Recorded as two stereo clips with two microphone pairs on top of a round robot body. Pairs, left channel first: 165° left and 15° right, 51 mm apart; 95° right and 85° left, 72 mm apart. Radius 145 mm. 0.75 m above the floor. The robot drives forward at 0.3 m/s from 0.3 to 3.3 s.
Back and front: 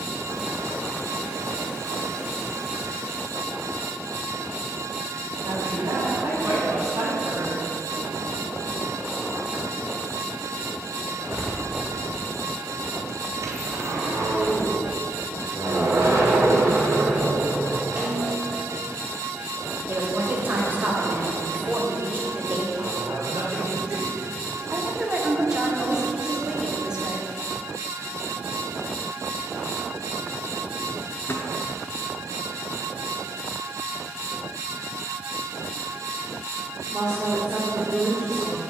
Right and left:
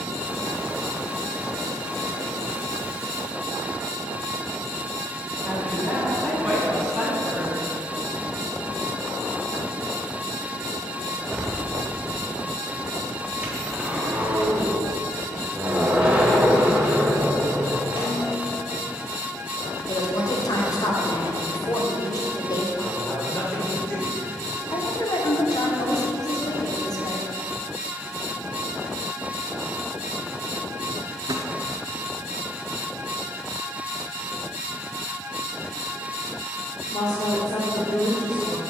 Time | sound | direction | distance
5.5 | a woman speaking | 25° right | 5.5 m
11.3 | a door slam | 5° left | 3.5 m
18.0 | a snare drum | 90° right | 4 m
19.9 | a woman speaking | 65° right | 3 m
22.8 | a man speaking | 40° right | 3 m
24.7 | a woman speaking | 85° right | 3 m
30.9 | a drawer | 120° left | 0.7 m
36.9 | a woman speaking | 85° right | 3 m